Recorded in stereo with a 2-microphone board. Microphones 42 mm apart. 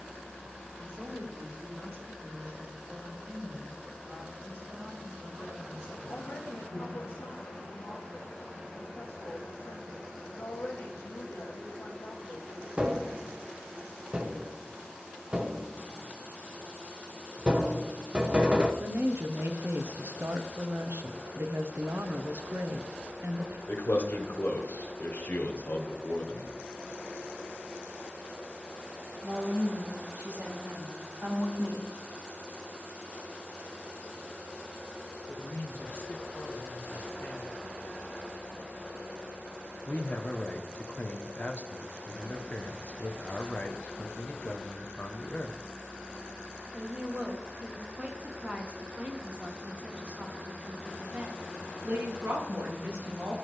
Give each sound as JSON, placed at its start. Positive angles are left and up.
{"t": 0.8, "sound": "a woman speaking", "side_deg": -70, "distance_m": 3.0}
{"t": 6.1, "sound": "a woman speaking", "side_deg": 75, "distance_m": 1.6}
{"t": 12.8, "sound": "tapping", "side_deg": -25, "distance_m": 0.7}
{"t": 18.8, "sound": "a woman speaking", "side_deg": -60, "distance_m": 0.7}
{"t": 23.7, "sound": "a man speaking", "side_deg": 55, "distance_m": 1.3}
{"t": 29.2, "sound": "a woman speaking", "side_deg": -55, "distance_m": 4.5}
{"t": 35.3, "sound": "a man speaking", "side_deg": 55, "distance_m": 0.9}
{"t": 39.9, "sound": "a man speaking", "side_deg": 35, "distance_m": 0.7}
{"t": 46.7, "sound": "a woman speaking", "side_deg": -35, "distance_m": 1.4}
{"t": 51.8, "sound": "a woman speaking", "side_deg": -75, "distance_m": 2.5}